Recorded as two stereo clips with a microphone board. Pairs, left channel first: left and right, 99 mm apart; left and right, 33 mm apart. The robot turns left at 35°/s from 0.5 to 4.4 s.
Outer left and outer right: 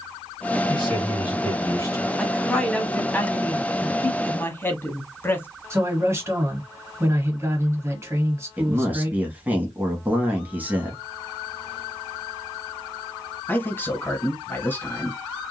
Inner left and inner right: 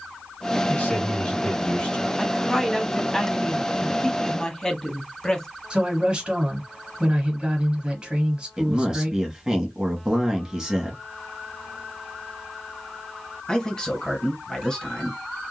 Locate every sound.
0.7 s a man speaking: 85° left, 2.5 m; by 2.1 s 35° left, 2.5 m
2.2 s a woman speaking: 5° left (ahead or behind), 1.0 m; by 5.5 s 20° left (ahead or behind), 1.0 m
5.7 s a man speaking: 25° right (ahead or behind), 1.8 m
8.6 s a man speaking: 15° right (ahead or behind), 1.5 m
13.5 s a man speaking: 20° left (ahead or behind), 1.6 m